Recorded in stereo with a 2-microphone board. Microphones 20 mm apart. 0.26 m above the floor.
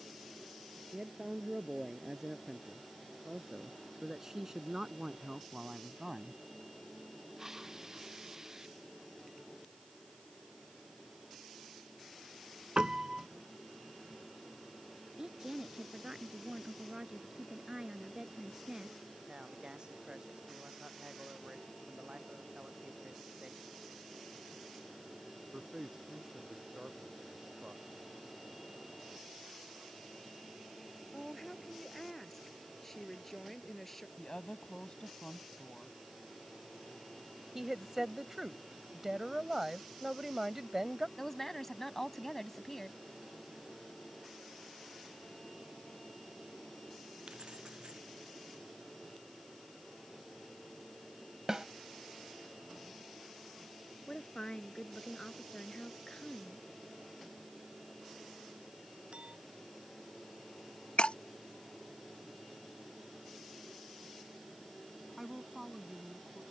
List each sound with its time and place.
0.9 s a man speaking: 25° right (ahead or behind); by 6.4 s 20° right (ahead or behind)
7.4 s a hiss: 25° right (ahead or behind)
12.8 s a piano: 50° right (ahead or behind)
15.2 s a woman speaking: 35° right (ahead or behind)
19.3 s a man speaking: 45° right (ahead or behind)
25.5 s a man speaking: 35° right (ahead or behind)
31.1 s a woman speaking: 15° left (ahead or behind)
34.2 s a woman speaking: 50° left (ahead or behind)
37.5 s a woman speaking: 15° right (ahead or behind)
41.2 s a woman speaking: 15° left (ahead or behind)
47.3 s keys jangling: 60° right (ahead or behind)
51.5 s a snare drum: 30° right (ahead or behind)
54.1 s a woman speaking: 45° left (ahead or behind)
59.1 s a clink: 80° right
61.0 s breaking glass: 65° left (ahead or behind)
65.2 s a woman speaking: centre (ahead or behind)